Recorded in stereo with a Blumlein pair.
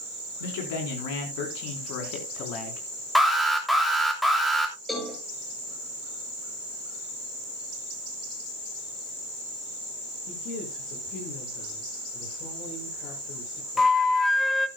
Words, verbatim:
Mister Benyon ran thirteen for a hit to leg. He gives his opinion of dance and the following characteristic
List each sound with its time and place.
0.4 s a man speaking: 55° left, 4.5 m; by 2.9 s 35° left, 4 m
3.1 s an alarm: straight ahead, 3 m
4.9 s a cowbell: straight ahead, 8 m
10.3 s a woman speaking: 40° left, 6.5 m
13.8 s a flute: 10° left, 1.0 m